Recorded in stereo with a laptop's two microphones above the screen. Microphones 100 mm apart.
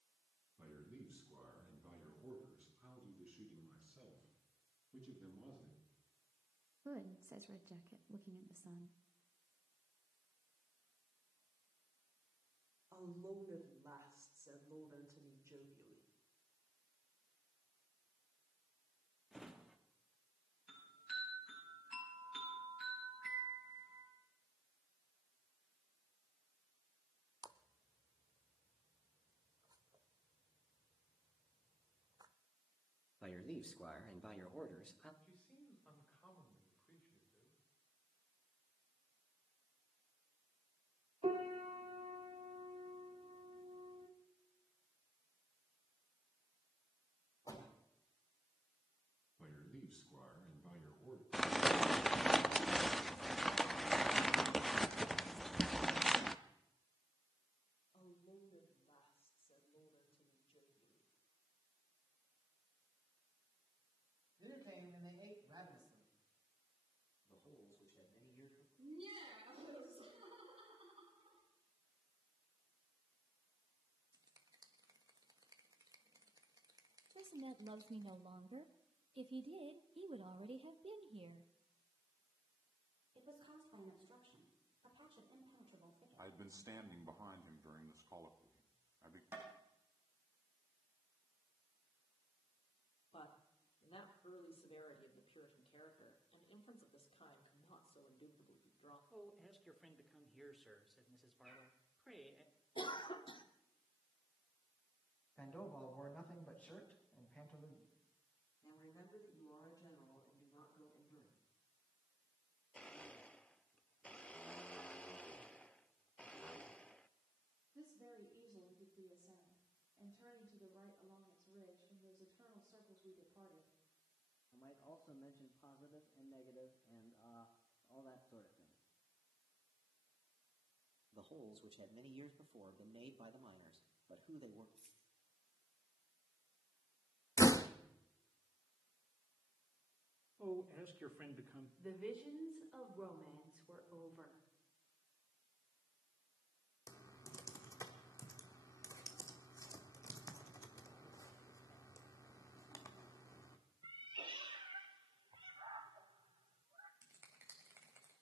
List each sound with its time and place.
0.6 s a man speaking: 20° right (ahead or behind), 9 m; by 5.8 s 15° right (ahead or behind), 11.5 m
6.8 s a woman speaking: 25° right (ahead or behind), 1.3 m
12.9 s a woman speaking: 30° right (ahead or behind), 2.5 m
19.3 s a drawer: 10° right (ahead or behind), 1.0 m
20.7 s a chime: 5° right (ahead or behind), 9 m
27.4 s a splash: 40° right (ahead or behind), 0.7 m
33.2 s a man speaking: 10° left (ahead or behind), 2.5 m
35.2 s a man speaking: 15° left (ahead or behind), 3.5 m
41.2 s a piano: 80° right, 2 m
47.5 s a door slam: 40° left (ahead or behind), 6 m
49.4 s a man speaking: 5° left (ahead or behind), 6.5 m
51.3 s crumpling: 5° left (ahead or behind), 0.5 m
57.9 s a woman speaking: 75° left (ahead or behind), 3.5 m
64.4 s a man speaking: 45° right (ahead or behind), 5.5 m
67.2 s a man speaking: 35° left (ahead or behind), 7 m
68.8 s laughter: 75° right (ahead or behind), 6.5 m
74.1 s a finger snap: 40° right (ahead or behind), 1.4 m
77.2 s a woman speaking: 70° right (ahead or behind), 1.2 m
83.2 s a woman speaking: 65° right (ahead or behind), 3.5 m
86.2 s a man speaking: 35° right (ahead or behind), 2 m
89.3 s tapping: 25° right (ahead or behind), 7 m
93.1 s a woman speaking: 75° left (ahead or behind), 3 m
99.1 s a man speaking: centre (ahead or behind), 3 m
101.4 s a bird: centre (ahead or behind), 4.5 m
102.8 s a cough: 60° left (ahead or behind), 1.9 m
105.4 s a man speaking: 15° left (ahead or behind), 5.5 m
108.6 s a woman speaking: 40° left (ahead or behind), 6.5 m
112.8 s a blender: 10° left (ahead or behind), 0.8 m
117.8 s a woman speaking: 30° right (ahead or behind), 3 m
124.5 s a man speaking: 30° left (ahead or behind), 1.8 m
131.1 s a man speaking: 70° right (ahead or behind), 1.6 m
134.8 s a dropped coin: 5° left (ahead or behind), 2.5 m
137.4 s a door slam: 35° left (ahead or behind), 1.0 m
140.4 s a man speaking: 20° right (ahead or behind), 3 m
141.8 s a woman speaking: 10° right (ahead or behind), 2.5 m
146.9 s typing on a keyboard: 35° left (ahead or behind), 1.2 m
153.8 s a cat meowing: 60° right (ahead or behind), 1.1 m
157.0 s a finger snap: 25° right (ahead or behind), 4.5 m